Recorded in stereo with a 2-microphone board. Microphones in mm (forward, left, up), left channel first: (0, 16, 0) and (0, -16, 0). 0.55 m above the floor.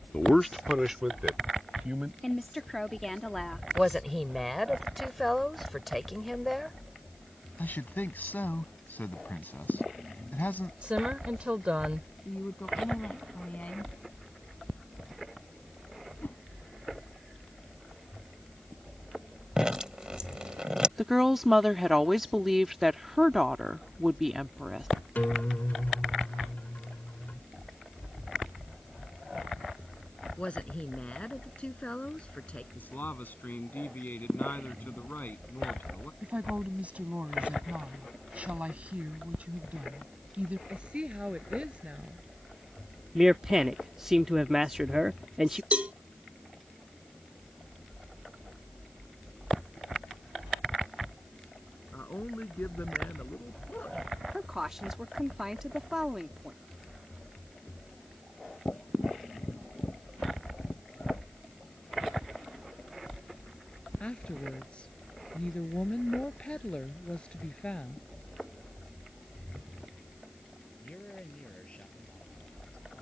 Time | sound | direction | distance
0.1 | a man speaking | 30° left (ahead or behind) | ?
2.2 | a woman speaking | 10° left (ahead or behind) | ?
3.8 | a woman speaking | centre (ahead or behind) | ?
7.6 | a man speaking | 70° left (ahead or behind) | ?
10.8 | a woman speaking | 40° right (ahead or behind) | ?
12.2 | a woman speaking | 50° left (ahead or behind) | ?
16.2 | a whoosh | 75° left (ahead or behind) | ?
19.6 | dripping | 25° right (ahead or behind) | ?
21.0 | a woman speaking | 10° right (ahead or behind) | ?
25.1 | a guitar | 60° left (ahead or behind) | ?
30.4 | a woman speaking | 35° left (ahead or behind) | ?
32.8 | a man speaking | 70° left (ahead or behind) | ?
36.2 | a woman speaking | 45° right (ahead or behind) | ?
40.7 | a woman speaking | 35° right (ahead or behind) | ?
43.1 | a man speaking | 15° right (ahead or behind) | ?
45.7 | a cowbell | 50° right (ahead or behind) | ?
51.9 | a man speaking | 75° left (ahead or behind) | ?
54.3 | a woman speaking | 15° right (ahead or behind) | ?
58.6 | tapping | 55° left (ahead or behind) | ?
64.0 | a woman speaking | 35° left (ahead or behind) | ?
70.8 | a man speaking | 35° left (ahead or behind) | ?